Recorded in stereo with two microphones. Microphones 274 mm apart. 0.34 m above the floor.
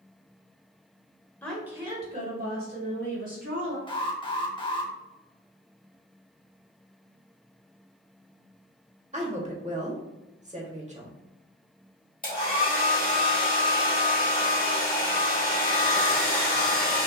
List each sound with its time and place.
1.4 s a woman speaking: 5° left (ahead or behind), 1.1 m; by 3.8 s 50° right (ahead or behind), 3 m
3.9 s an alarm: 20° left (ahead or behind), 0.8 m
9.1 s a woman speaking: 25° right (ahead or behind), 0.9 m
12.2 s a hair dryer: 30° left (ahead or behind), 1.6 m